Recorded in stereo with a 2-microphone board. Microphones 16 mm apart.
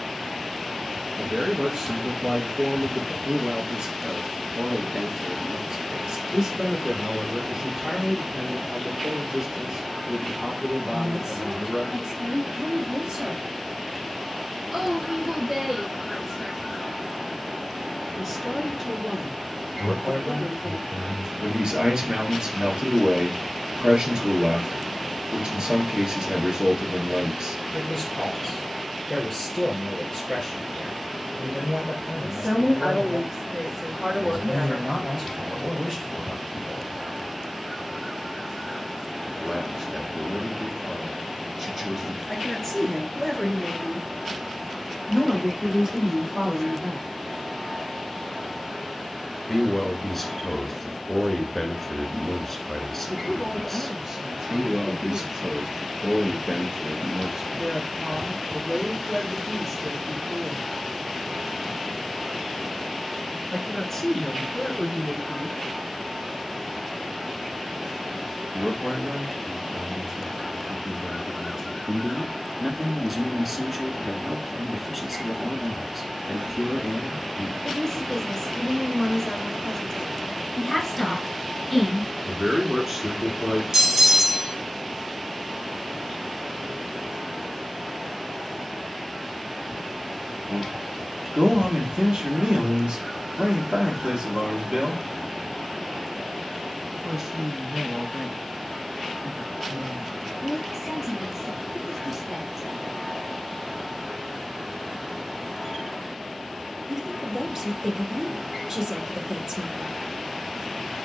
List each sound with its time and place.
1.2 s a man speaking: 35° right (ahead or behind), 2 m
3.2 s a man speaking: 50° right (ahead or behind), 1.7 m
6.3 s a man speaking: 30° right (ahead or behind), 1.7 m
10.9 s a woman speaking: 50° right (ahead or behind), 2.5 m
14.7 s a woman speaking: 15° right (ahead or behind), 1.9 m
18.2 s a woman speaking: 5° right (ahead or behind), 1.5 m
19.8 s a man speaking: 35° right (ahead or behind), 3.5 m
21.4 s a man speaking: 50° right (ahead or behind), 1.8 m
27.7 s a man speaking: 20° left (ahead or behind), 3 m
32.2 s a woman speaking: 25° right (ahead or behind), 3.5 m
34.2 s a man speaking: 5° left (ahead or behind), 3 m
39.3 s a man speaking: 15° right (ahead or behind), 1.7 m
42.3 s a man speaking: 10° left (ahead or behind), 1.7 m
45.1 s a woman speaking: 35° right (ahead or behind), 1.9 m
49.5 s a man speaking: 15° left (ahead or behind), 1.1 m
53.1 s a woman speaking: 45° right (ahead or behind), 3 m
54.5 s a man speaking: 45° right (ahead or behind), 1.4 m
57.5 s a woman speaking: 15° right (ahead or behind), 2 m
63.5 s a man speaking: 15° left (ahead or behind), 1.2 m
68.5 s a man speaking: 25° right (ahead or behind), 1.9 m
71.9 s a man speaking: 10° right (ahead or behind), 1.1 m
77.6 s a woman speaking: 25° left (ahead or behind), 1.1 m
80.6 s a woman speaking: 5° left (ahead or behind), 1.7 m
82.2 s a man speaking: 15° right (ahead or behind), 1.3 m
83.7 s a bell: 35° right (ahead or behind), 1.4 m
90.5 s a man speaking: 60° right (ahead or behind), 2.5 m
97.0 s a woman speaking: 20° right (ahead or behind), 1.2 m
100.4 s a woman speaking: 25° right (ahead or behind), 3.5 m
106.9 s a woman speaking: 35° right (ahead or behind), 1.5 m